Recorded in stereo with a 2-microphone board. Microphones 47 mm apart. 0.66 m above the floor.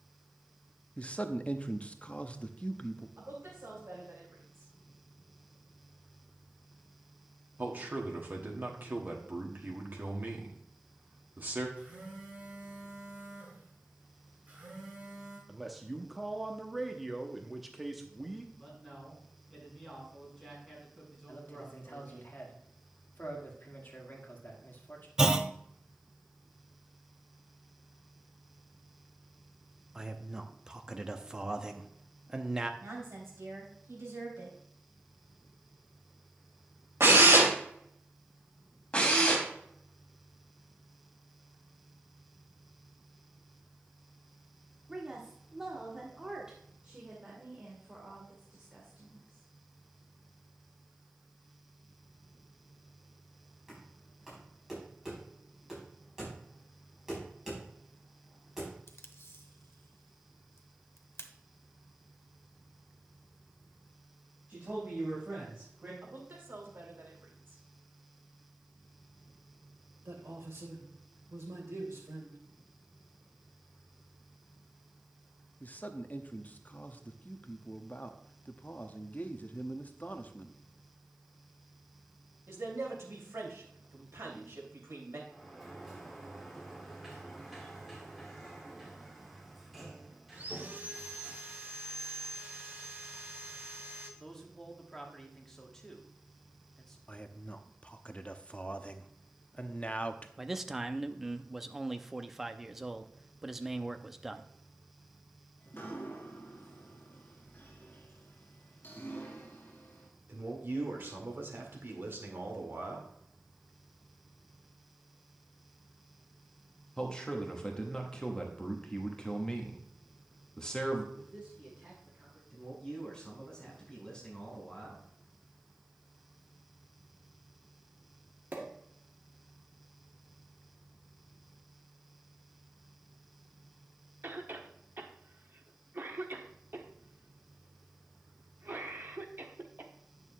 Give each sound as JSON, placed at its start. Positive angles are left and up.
{"t": 1.0, "sound": "a man speaking", "side_deg": 30, "distance_m": 0.6}
{"t": 3.2, "sound": "a woman speaking", "side_deg": -70, "distance_m": 3.0}
{"t": 7.6, "sound": "a man speaking", "side_deg": -45, "distance_m": 1.5}
{"t": 11.8, "sound": "a phone buzzing", "side_deg": -30, "distance_m": 3.5}
{"t": 15.5, "sound": "a man speaking", "side_deg": 0, "distance_m": 0.7}
{"t": 18.6, "sound": "a man speaking", "side_deg": -5, "distance_m": 5.0}
{"t": 21.3, "sound": "a man speaking", "side_deg": 50, "distance_m": 1.8}
{"t": 25.2, "sound": "a clunk", "side_deg": -15, "distance_m": 0.5}
{"t": 29.9, "sound": "a man speaking", "side_deg": -15, "distance_m": 0.7}
{"t": 32.8, "sound": "a woman speaking", "side_deg": -70, "distance_m": 3.5}
{"t": 37.0, "sound": "a drill", "side_deg": -75, "distance_m": 3.0}
{"t": 38.9, "sound": "a drill", "side_deg": 20, "distance_m": 2.5}
{"t": 44.9, "sound": "a woman speaking", "side_deg": -15, "distance_m": 1.4}
{"t": 46.8, "sound": "a woman speaking", "side_deg": -25, "distance_m": 2.0}
{"t": 53.7, "sound": "knocking", "side_deg": -10, "distance_m": 5.0}
{"t": 58.9, "sound": "tape being pulled", "side_deg": 60, "distance_m": 0.9}
{"t": 64.5, "sound": "a man speaking", "side_deg": -30, "distance_m": 3.0}
{"t": 66.0, "sound": "a woman speaking", "side_deg": -55, "distance_m": 2.0}
{"t": 70.0, "sound": "a man speaking", "side_deg": -75, "distance_m": 2.5}
{"t": 75.6, "sound": "a man speaking", "side_deg": 40, "distance_m": 0.8}
{"t": 82.5, "sound": "a man speaking", "side_deg": -75, "distance_m": 2.5}
{"t": 85.3, "sound": "a sliding door", "side_deg": 0, "distance_m": 2.0}
{"t": 90.3, "sound": "sawing", "side_deg": -40, "distance_m": 1.4}
{"t": 94.2, "sound": "a man speaking", "side_deg": 10, "distance_m": 1.6}
{"t": 97.1, "sound": "a man speaking", "side_deg": 25, "distance_m": 0.7}
{"t": 100.4, "sound": "a man speaking", "side_deg": -5, "distance_m": 0.5}
{"t": 105.6, "sound": "dripping", "side_deg": 50, "distance_m": 1.8}
{"t": 110.3, "sound": "a man speaking", "side_deg": -50, "distance_m": 2.0}
{"t": 117.0, "sound": "a man speaking", "side_deg": 20, "distance_m": 1.0}
{"t": 121.1, "sound": "a man speaking", "side_deg": -25, "distance_m": 5.0}
{"t": 122.5, "sound": "a man speaking", "side_deg": 15, "distance_m": 5.0}
{"t": 128.5, "sound": "a pop", "side_deg": -45, "distance_m": 1.7}
{"t": 134.2, "sound": "a cough", "side_deg": -50, "distance_m": 1.2}